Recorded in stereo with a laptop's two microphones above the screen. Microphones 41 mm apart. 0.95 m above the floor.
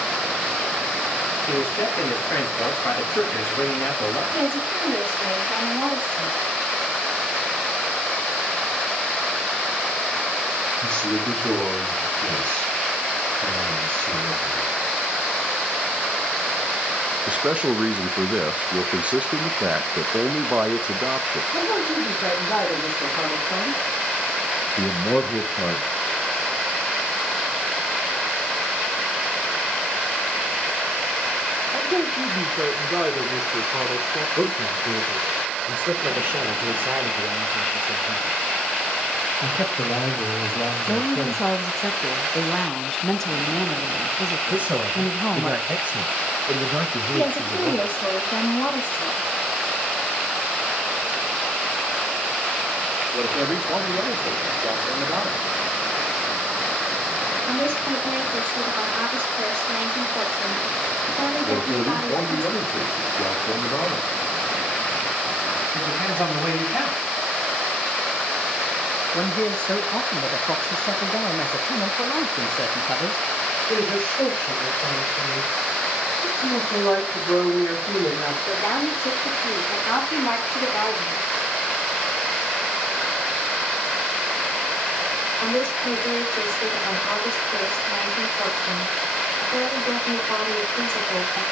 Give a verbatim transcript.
He was kept in his transport by the churches ringing out the lights. There's a candlestick on Wall Street. This little door is the special reason for this will consist in the fact that only by its adoption How won't you be frightened either, Mister Huddleston? The immortal part How won't you be frightened either, Mister Huddleston? Bookman, David. He slipped like a shadow to the side of the entrance for some time. I kept the library as long as Knowing I could. themselves accepted, they lounged, mentally, mannerly, and physically. This, however, when at home, they got excellent. In the dark is He has a curio store down Water Street. What if they reach one of the other stations, Jasper and Madonna? On this point, Mary posted on August first, nineteen fourteen. What if they reach one of the other stations, Jasper and Madonna? It depends on the way you count. One hears so often that a fox has settled down as a tenant for life in certain covers. Davis, don't shoot your tongue to me. You seem to like to grow when you're feeling up. So down he took the key and off he marched to the garden. On this point, Mary posted on August first, nineteen fourteen. I apparently don't know all your principles, but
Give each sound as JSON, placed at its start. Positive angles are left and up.
{"t": 1.5, "sound": "a man speaking", "side_deg": 50, "distance_m": 1.8}
{"t": 4.3, "sound": "a woman speaking", "side_deg": -45, "distance_m": 2.5}
{"t": 10.8, "sound": "a man speaking", "side_deg": 25, "distance_m": 2.0}
{"t": 17.3, "sound": "a man speaking", "side_deg": -30, "distance_m": 0.5}
{"t": 21.5, "sound": "a man speaking", "side_deg": 55, "distance_m": 4.5}
{"t": 24.8, "sound": "a man speaking", "side_deg": 15, "distance_m": 0.8}
{"t": 31.7, "sound": "a man speaking", "side_deg": -10, "distance_m": 1.2}
{"t": 34.4, "sound": "a man speaking", "side_deg": -50, "distance_m": 1.3}
{"t": 39.4, "sound": "a man speaking", "side_deg": 60, "distance_m": 1.5}
{"t": 40.9, "sound": "a woman speaking", "side_deg": 5, "distance_m": 0.7}
{"t": 44.5, "sound": "a man speaking", "side_deg": -35, "distance_m": 1.3}
{"t": 47.1, "sound": "a woman speaking", "side_deg": 40, "distance_m": 1.6}
{"t": 53.1, "sound": "a man speaking", "side_deg": -35, "distance_m": 1.5}
{"t": 57.5, "sound": "a woman speaking", "side_deg": -45, "distance_m": 1.8}
{"t": 61.5, "sound": "a man speaking", "side_deg": 70, "distance_m": 1.2}
{"t": 65.7, "sound": "a woman speaking", "side_deg": 25, "distance_m": 5.5}
{"t": 69.1, "sound": "a man speaking", "side_deg": 20, "distance_m": 0.6}
{"t": 73.7, "sound": "a woman speaking", "side_deg": 25, "distance_m": 5.0}
{"t": 78.5, "sound": "a woman speaking", "side_deg": 75, "distance_m": 2.5}
{"t": 85.4, "sound": "a woman speaking", "side_deg": 25, "distance_m": 3.0}